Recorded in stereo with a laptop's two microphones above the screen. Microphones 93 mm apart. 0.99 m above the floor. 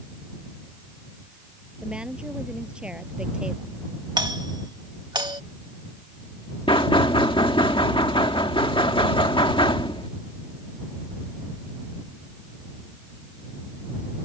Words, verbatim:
The manager was in his chair at the big table.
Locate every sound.
1.8 s a woman speaking: 10° right (ahead or behind)
4.2 s a doorbell: 50° right (ahead or behind)
6.7 s knocking: 70° left (ahead or behind)